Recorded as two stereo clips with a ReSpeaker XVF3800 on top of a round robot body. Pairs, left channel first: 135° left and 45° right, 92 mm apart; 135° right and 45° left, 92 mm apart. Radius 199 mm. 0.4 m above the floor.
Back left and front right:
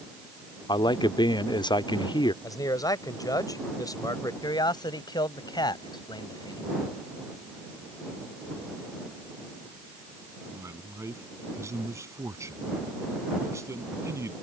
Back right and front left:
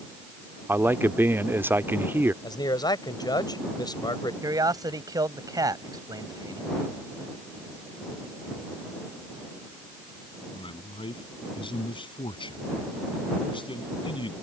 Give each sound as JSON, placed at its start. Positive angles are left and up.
{"t": 0.7, "sound": "a man speaking", "azimuth_deg": 110}
{"t": 2.4, "sound": "a man speaking", "azimuth_deg": -175}
{"t": 4.4, "sound": "a man speaking", "azimuth_deg": 95}
{"t": 10.5, "sound": "a man speaking", "azimuth_deg": -105}